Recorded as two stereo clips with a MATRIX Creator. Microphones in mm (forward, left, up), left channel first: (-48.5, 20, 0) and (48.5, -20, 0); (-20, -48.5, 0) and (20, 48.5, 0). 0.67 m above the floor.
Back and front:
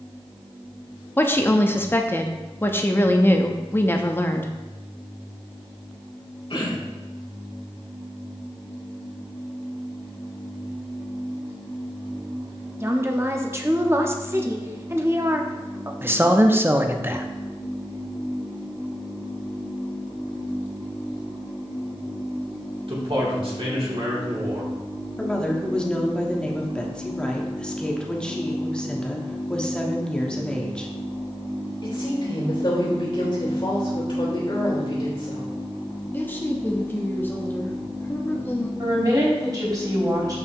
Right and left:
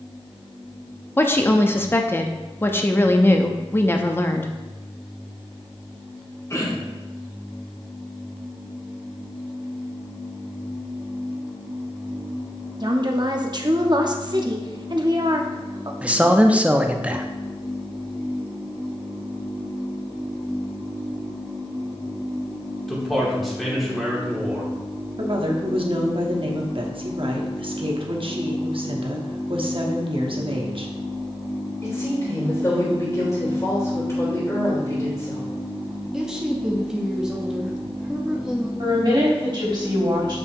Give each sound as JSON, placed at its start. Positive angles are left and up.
{"t": 1.2, "sound": "a woman speaking", "azimuth_deg": -160, "distance_m": 0.6}
{"t": 6.5, "sound": "throat clearing", "azimuth_deg": -170, "distance_m": 1.8}
{"t": 12.8, "sound": "a woman speaking", "azimuth_deg": 35, "distance_m": 0.8}
{"t": 16.0, "sound": "a man speaking", "azimuth_deg": 10, "distance_m": 0.5}
{"t": 22.9, "sound": "a man speaking", "azimuth_deg": -25, "distance_m": 2.0}
{"t": 25.2, "sound": "a woman speaking", "azimuth_deg": 80, "distance_m": 1.0}
{"t": 31.8, "sound": "a woman speaking", "azimuth_deg": -170, "distance_m": 2.5}
{"t": 36.1, "sound": "a woman speaking", "azimuth_deg": 140, "distance_m": 0.7}
{"t": 38.8, "sound": "a woman speaking", "azimuth_deg": 25, "distance_m": 3.0}